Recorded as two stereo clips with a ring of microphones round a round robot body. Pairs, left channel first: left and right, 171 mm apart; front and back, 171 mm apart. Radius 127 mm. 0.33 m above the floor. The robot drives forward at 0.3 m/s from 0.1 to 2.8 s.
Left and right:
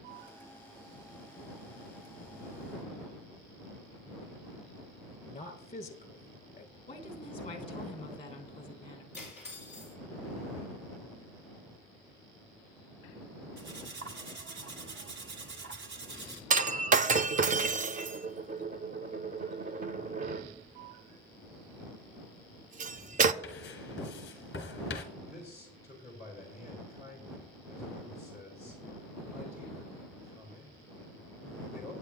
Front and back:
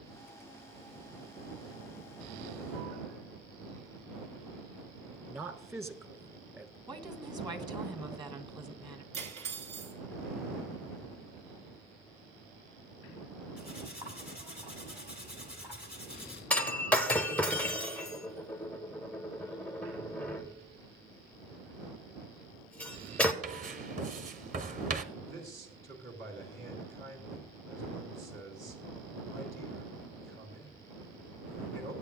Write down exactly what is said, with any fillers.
Not physically. Why doesn't his wife tell him of that unpleasant matter? This took her by the hand kindly, as one says, "My dear, come in." It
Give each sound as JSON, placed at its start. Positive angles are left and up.
{"t": 5.3, "sound": "a man speaking", "azimuth_deg": 115, "distance_m": 1.3}
{"t": 6.9, "sound": "a woman speaking", "azimuth_deg": 130, "distance_m": 1.4}
{"t": 9.1, "sound": "cutlery clinking", "azimuth_deg": -170, "distance_m": 3.0}
{"t": 13.6, "sound": "cutlery clinking", "azimuth_deg": -95, "distance_m": 1.8}
{"t": 16.5, "sound": "breaking glass", "azimuth_deg": -80, "distance_m": 0.6}
{"t": 23.4, "sound": "writing", "azimuth_deg": 135, "distance_m": 1.1}
{"t": 25.2, "sound": "a man speaking", "azimuth_deg": -170, "distance_m": 3.5}